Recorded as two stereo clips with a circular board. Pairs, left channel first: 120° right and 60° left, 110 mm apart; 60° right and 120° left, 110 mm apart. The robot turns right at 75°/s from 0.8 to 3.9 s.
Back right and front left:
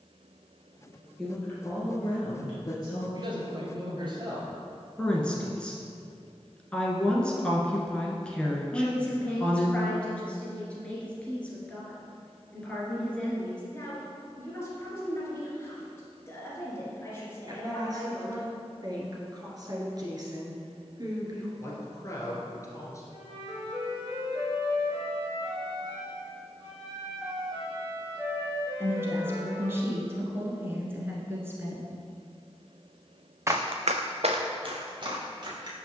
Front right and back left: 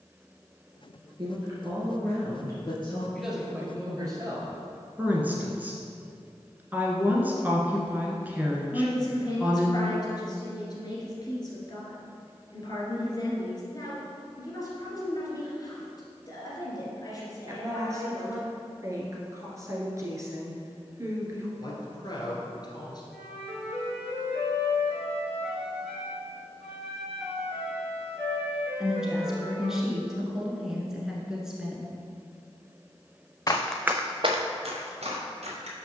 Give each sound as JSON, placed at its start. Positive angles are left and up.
{"t": 1.2, "sound": "a woman speaking", "azimuth_deg": 150, "distance_m": 1.8}
{"t": 3.1, "sound": "a man speaking", "azimuth_deg": 25, "distance_m": 1.8}
{"t": 5.0, "sound": "a woman speaking", "azimuth_deg": 170, "distance_m": 1.2}
{"t": 8.7, "sound": "a woman speaking", "azimuth_deg": -45, "distance_m": 1.9}
{"t": 13.7, "sound": "a woman speaking", "azimuth_deg": -75, "distance_m": 1.9}
{"t": 17.5, "sound": "a woman speaking", "azimuth_deg": 80, "distance_m": 1.6}
{"t": 21.6, "sound": "a man speaking", "azimuth_deg": -75, "distance_m": 1.6}
{"t": 23.1, "sound": "a flute", "azimuth_deg": 30, "distance_m": 2.0}
{"t": 28.8, "sound": "a woman speaking", "azimuth_deg": 45, "distance_m": 1.2}
{"t": 33.5, "sound": "running footsteps", "azimuth_deg": -5, "distance_m": 0.7}